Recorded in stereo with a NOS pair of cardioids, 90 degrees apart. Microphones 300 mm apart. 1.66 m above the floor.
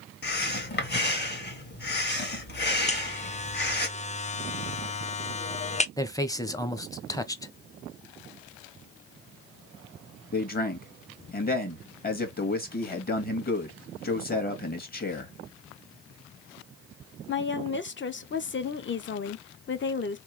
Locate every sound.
0.2 s breathing: 35° left, 1.8 m
2.9 s a buzzer: 25° left, 0.5 m
6.0 s a man speaking: 10° left, 1.0 m
10.3 s a man speaking: 30° left, 1.9 m
17.3 s a woman speaking: 40° left, 1.0 m